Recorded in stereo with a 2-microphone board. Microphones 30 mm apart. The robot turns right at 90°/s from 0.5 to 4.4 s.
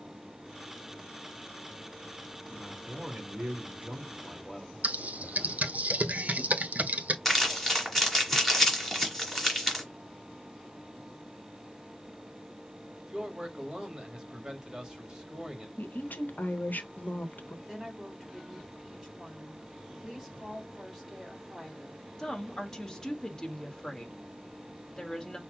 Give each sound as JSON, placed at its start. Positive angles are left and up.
{"t": 2.5, "sound": "a man speaking", "azimuth_deg": -175, "distance_m": 1.9}
{"t": 4.8, "sound": "typing on a keyboard", "side_deg": -55, "distance_m": 0.5}
{"t": 7.2, "sound": "crumpling", "side_deg": 5, "distance_m": 2.0}
{"t": 13.1, "sound": "a man speaking", "side_deg": -20, "distance_m": 1.6}
{"t": 15.8, "sound": "a woman speaking", "side_deg": 80, "distance_m": 0.9}
{"t": 17.6, "sound": "a woman speaking", "side_deg": -10, "distance_m": 3.0}
{"t": 22.2, "sound": "a woman speaking", "side_deg": 20, "distance_m": 1.4}